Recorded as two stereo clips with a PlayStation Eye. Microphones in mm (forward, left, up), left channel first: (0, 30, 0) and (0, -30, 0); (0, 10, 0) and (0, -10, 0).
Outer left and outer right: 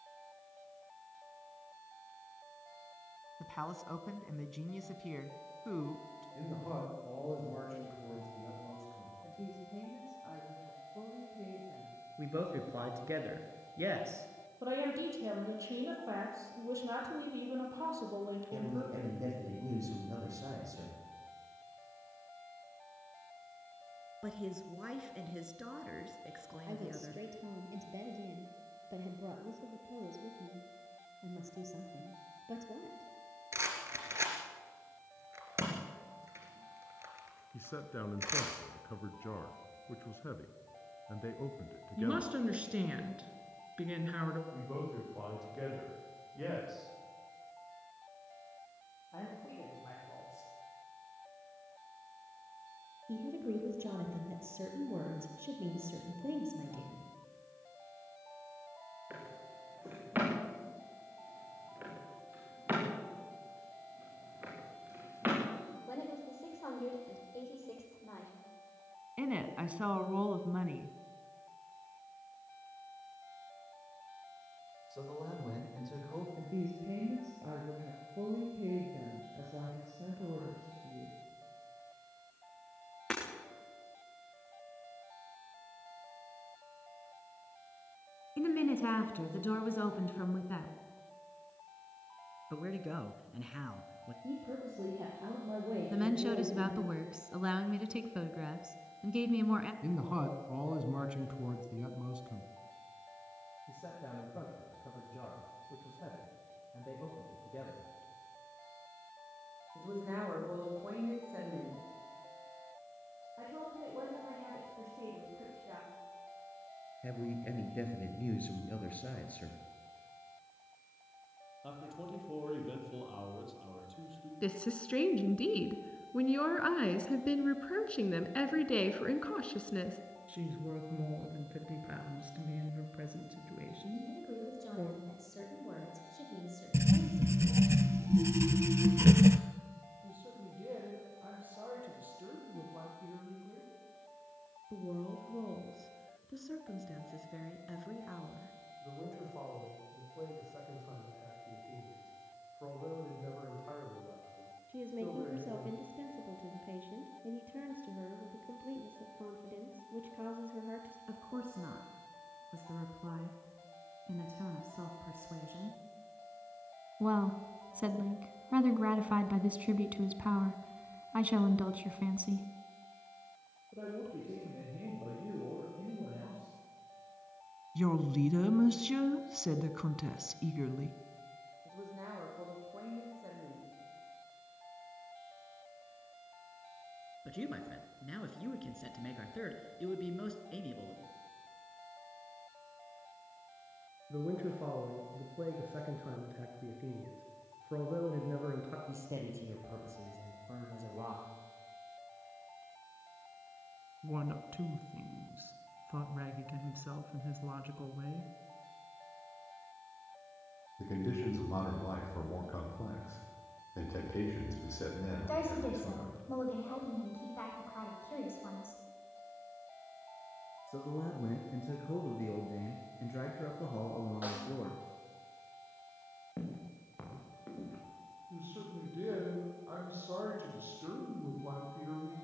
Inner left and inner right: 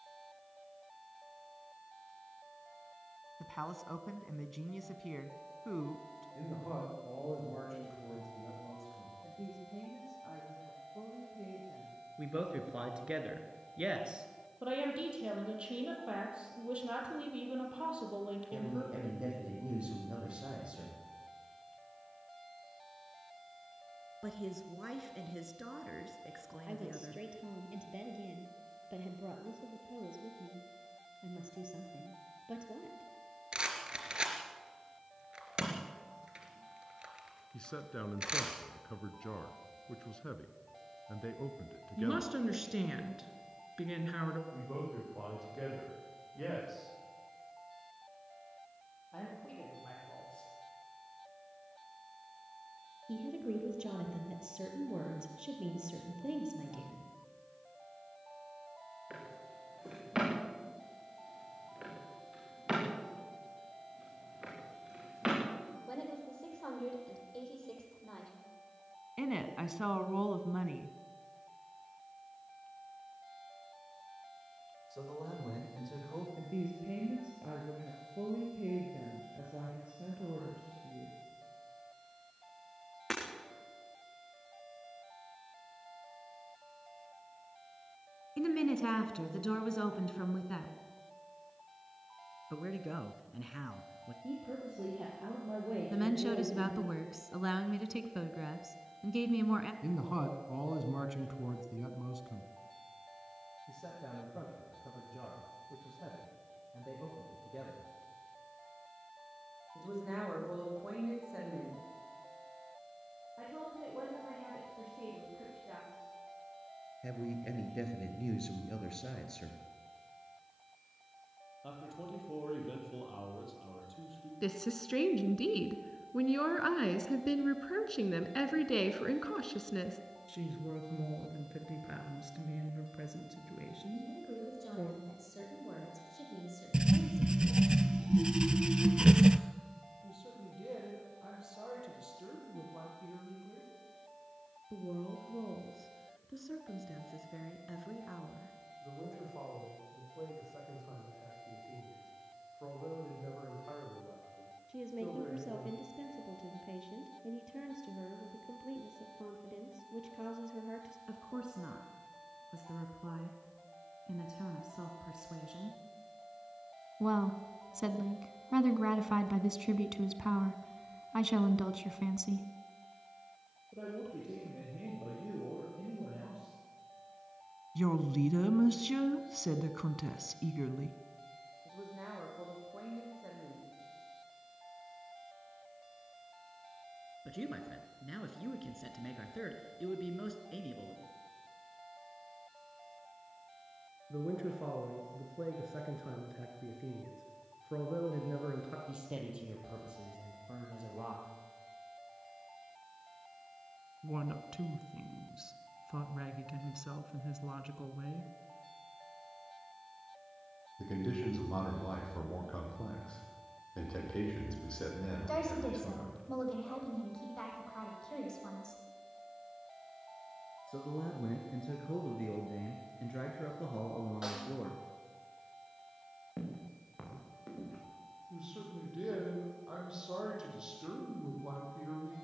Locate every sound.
3.4 s a man speaking: 5° left (ahead or behind), 1.1 m
6.3 s a man speaking: 5° left (ahead or behind), 9 m
9.2 s a woman speaking: 5° right (ahead or behind), 5.5 m
12.2 s a man speaking: 60° right (ahead or behind), 3 m
14.6 s a woman speaking: 75° right (ahead or behind), 5 m
18.5 s a man speaking: 75° right (ahead or behind), 7.5 m
24.2 s a woman speaking: 10° right (ahead or behind), 2.5 m
26.7 s a woman speaking: 70° right (ahead or behind), 3 m
33.5 s a rattle: 55° right (ahead or behind), 3 m
37.5 s a man speaking: 45° left (ahead or behind), 1.4 m
42.0 s a woman speaking: 20° right (ahead or behind), 2.5 m
44.5 s a man speaking: 5° right (ahead or behind), 8 m
49.1 s a man speaking: 60° left (ahead or behind), 6.5 m
53.1 s a woman speaking: 50° right (ahead or behind), 4 m
59.1 s a drawer: 35° right (ahead or behind), 8 m
65.9 s a woman speaking: 50° left (ahead or behind), 6.5 m
69.2 s a woman speaking: 25° right (ahead or behind), 1.3 m
74.9 s a man speaking: 5° right (ahead or behind), 6.5 m
76.4 s a woman speaking: 70° right (ahead or behind), 3.5 m
83.1 s breaking glass: 15° left (ahead or behind), 6 m
88.4 s a woman speaking: 35° left (ahead or behind), 1.8 m
92.5 s a man speaking: 10° right (ahead or behind), 1.4 m
94.2 s a woman speaking: 75° right (ahead or behind), 4.5 m
95.9 s a woman speaking: 15° right (ahead or behind), 1.5 m
99.8 s a man speaking: 20° right (ahead or behind), 1.4 m
103.7 s a man speaking: 30° left (ahead or behind), 6.5 m
109.8 s a woman speaking: 35° right (ahead or behind), 8 m
113.4 s a woman speaking: 80° right, 7.5 m
117.0 s a man speaking: 25° left (ahead or behind), 3 m
121.6 s a man speaking: 5° right (ahead or behind), 5.5 m
124.4 s a woman speaking: 20° left (ahead or behind), 1.6 m
130.3 s a woman speaking: 25° right (ahead or behind), 3 m
133.9 s a woman speaking: 5° left (ahead or behind), 7.5 m
136.7 s writing: 55° right (ahead or behind), 0.7 m
140.0 s a man speaking: 35° right (ahead or behind), 6 m
144.7 s a woman speaking: centre (ahead or behind), 2.5 m
148.8 s a man speaking: centre (ahead or behind), 8 m
154.7 s a woman speaking: 35° right (ahead or behind), 3 m
161.1 s a woman speaking: 45° right (ahead or behind), 1.9 m
167.0 s a woman speaking: 25° right (ahead or behind), 1.1 m
173.7 s a man speaking: 35° right (ahead or behind), 5 m
177.8 s a woman speaking: 10° right (ahead or behind), 1.0 m
181.7 s a woman speaking: 75° right (ahead or behind), 6 m
187.2 s a man speaking: 10° left (ahead or behind), 2.0 m
194.1 s a man speaking: 30° right (ahead or behind), 2.5 m
198.9 s a man speaking: 60° right (ahead or behind), 4.5 m
204.0 s a woman speaking: 40° right (ahead or behind), 1.5 m
210.8 s a man speaking: 55° left (ahead or behind), 5.5 m
215.3 s a woman speaking: 40° left (ahead or behind), 7 m
220.7 s a man speaking: 50° left (ahead or behind), 2.5 m
224.2 s a snare drum: 30° right (ahead or behind), 5 m
226.4 s footsteps: 40° left (ahead or behind), 6.5 m; by 227.8 s 30° left (ahead or behind), 7.5 m
228.3 s a man speaking: 40° right (ahead or behind), 7.5 m